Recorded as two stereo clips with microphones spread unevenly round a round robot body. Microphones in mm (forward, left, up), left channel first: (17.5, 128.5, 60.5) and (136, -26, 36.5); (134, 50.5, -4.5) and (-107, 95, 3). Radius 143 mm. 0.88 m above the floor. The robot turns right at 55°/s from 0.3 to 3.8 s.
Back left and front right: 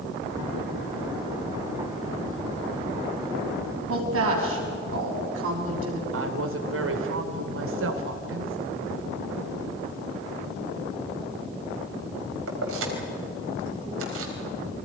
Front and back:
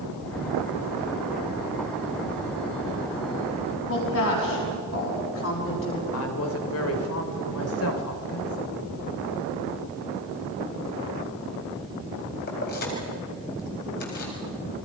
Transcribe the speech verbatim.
Oh gosh. Oh, cognitive. I wasn't very fond of myself, Hopkins.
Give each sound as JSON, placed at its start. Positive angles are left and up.
{"t": 3.9, "sound": "a woman speaking", "azimuth_deg": -60, "distance_m": 6.0}
{"t": 6.1, "sound": "a woman speaking", "azimuth_deg": -55, "distance_m": 3.0}
{"t": 12.5, "sound": "keys jangling", "azimuth_deg": -70, "distance_m": 3.5}